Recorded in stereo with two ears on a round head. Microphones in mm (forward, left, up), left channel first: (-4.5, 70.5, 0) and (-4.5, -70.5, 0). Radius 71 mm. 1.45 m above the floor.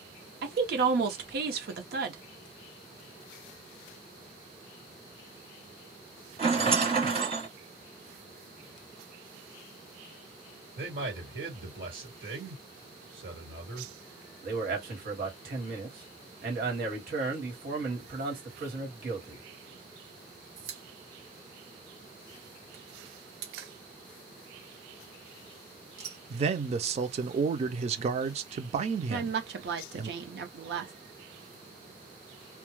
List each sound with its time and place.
0.4 s a woman speaking: 65° right (ahead or behind), 0.9 m
6.4 s a rattle: 35° right (ahead or behind), 1.6 m
10.8 s a man speaking: 75° right (ahead or behind), 1.6 m
14.4 s a man speaking: 60° right (ahead or behind), 1.5 m
20.6 s a pop: 65° right (ahead or behind), 1.0 m
26.3 s a man speaking: 40° right (ahead or behind), 0.5 m
29.1 s a woman speaking: 70° right (ahead or behind), 0.9 m